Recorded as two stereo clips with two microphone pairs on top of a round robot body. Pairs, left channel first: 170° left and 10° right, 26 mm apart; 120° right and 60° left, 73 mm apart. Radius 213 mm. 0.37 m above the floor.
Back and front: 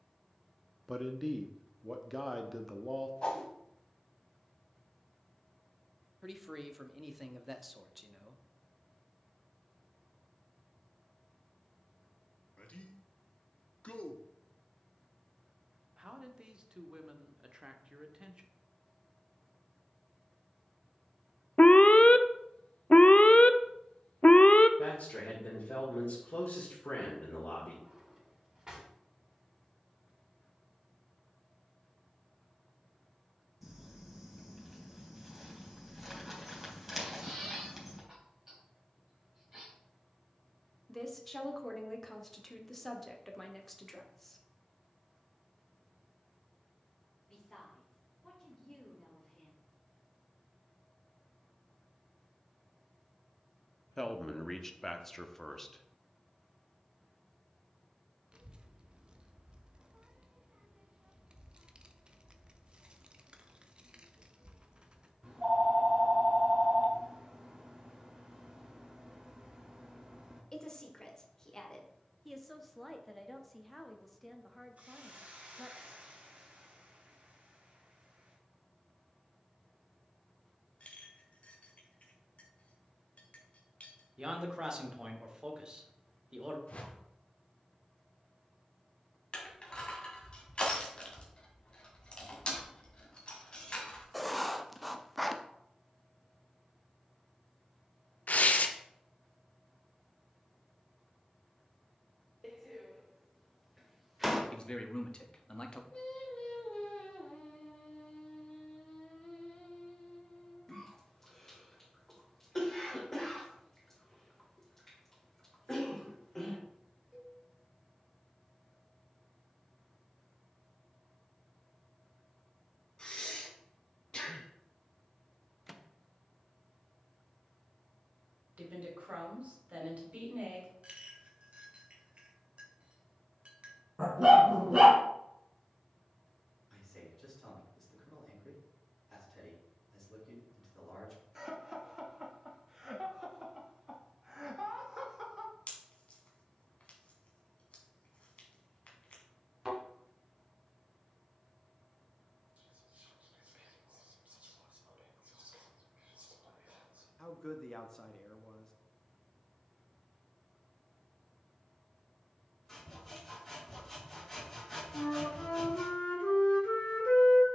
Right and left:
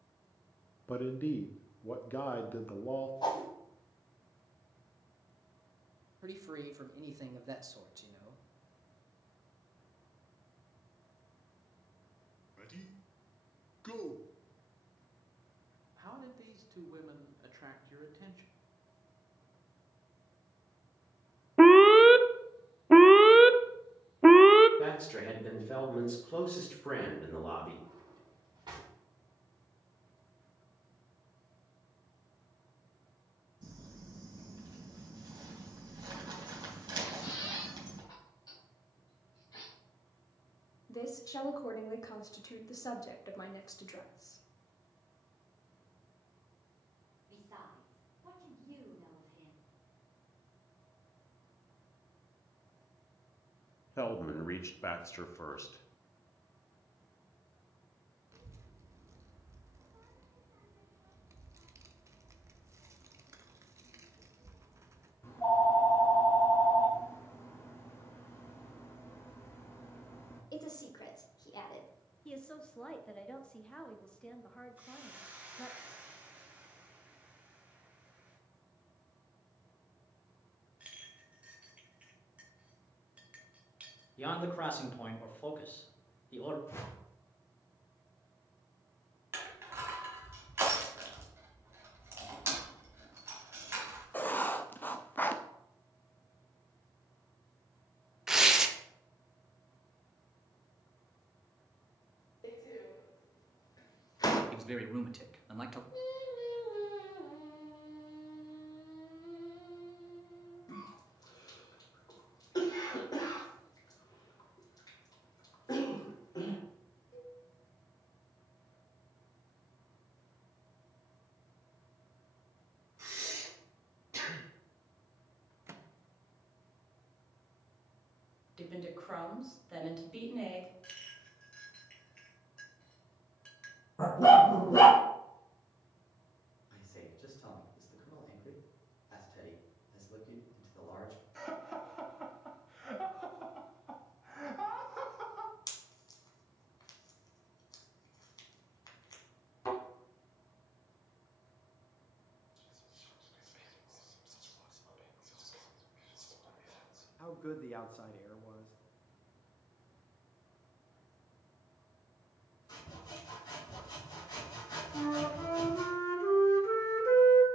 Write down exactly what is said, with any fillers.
But indeed, what guide did the law? Pretty free from anything of that sort, you know. Ready? Go! How did these two women attract your attention? Baxter had been Feldman's closest friend in the lobby. This shall accordingly constitute the subject of my next address. Besides, what do you know of him? Feldman reached Baxter first. It's a secret, he added. He is so slight that I don't see how he will stand the hard climbing. But beyond the crossing point or focus, the order. He was very rheumatic, and liked to. Dip into crumbs, then into beaten egg. I say, just tell me, is the colonel angry? Asked Teddy, as looking into the large... How good the outside air was.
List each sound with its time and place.
0.9 s a man speaking: 90° right, 1.1 m
3.2 s a whoosh: 135° right, 1.2 m
6.2 s a man speaking: 65° left, 1.1 m
12.6 s a man speaking: 175° left, 1.4 m
16.0 s a man speaking: 35° left, 1.4 m
21.6 s an alarm: 155° left, 0.7 m
24.8 s a man speaking: 165° left, 2 m
27.8 s a drawer: 50° left, 3.5 m
33.6 s crumpling: 70° left, 3.5 m
37.0 s a squeak: 85° right, 4 m
40.9 s a woman speaking: 105° right, 1.6 m
47.3 s a woman speaking: 100° left, 2.5 m
54.0 s a man speaking: 110° right, 1.2 m
58.3 s a child speaking: 20° left, 0.9 m
65.2 s a phone ringing: 70° right, 1.9 m
70.5 s a woman speaking: 120° right, 1.7 m
72.2 s a woman speaking: 90° right, 1.4 m
74.8 s a hiss: 10° right, 3 m
80.8 s a clink: 135° left, 1.5 m
84.2 s a man speaking: 60° right, 1.9 m
86.7 s a whoosh: 165° right, 1.8 m
89.3 s crushing: 115° left, 2 m
94.1 s writing: 90° right, 1.0 m
98.3 s tearing paper: 145° left, 0.6 m
102.4 s a door slam: 95° right, 1.2 m
104.5 s a man speaking: 150° left, 1.6 m
105.9 s singing: 135° right, 2 m
110.7 s a cough: 115° right, 2.5 m
117.1 s a cowbell: 85° right, 3 m
123.0 s breathing: 110° left, 2.5 m
125.7 s a microwave: 60° left, 1.0 m
128.6 s a woman speaking: 25° right, 3 m
130.8 s a clink: 45° right, 1.8 m
134.0 s a dog barking: 75° right, 2.0 m
136.7 s a man speaking: 105° right, 5 m
141.3 s laughter: 45° right, 1.5 m
145.7 s a pop: 150° right, 1.5 m
149.7 s a thud: 75° right, 3 m
152.6 s whispering: 25° right, 2.5 m
157.2 s a man speaking: 135° right, 1.2 m
162.7 s sawing: 110° right, 4.5 m
164.9 s a flute: 170° right, 1.7 m